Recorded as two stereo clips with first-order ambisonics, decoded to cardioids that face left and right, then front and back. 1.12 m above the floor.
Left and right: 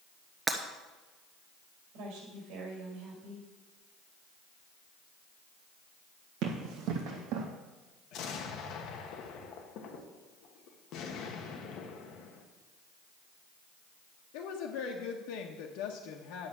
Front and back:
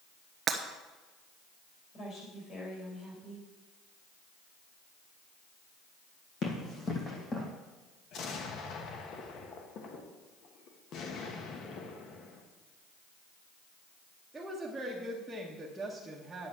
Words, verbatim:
But I should be very unhappy. It was a very good thing that Dustin had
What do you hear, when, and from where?
0.5 s breaking glass: 160° right, 1.1 m
1.9 s a woman speaking: 60° right, 4.5 m
6.4 s running footsteps: 55° right, 2.5 m; by 7.5 s 70° right, 2.5 m
8.1 s an explosion: 50° left, 1.4 m
14.3 s a woman speaking: 95° left, 1.3 m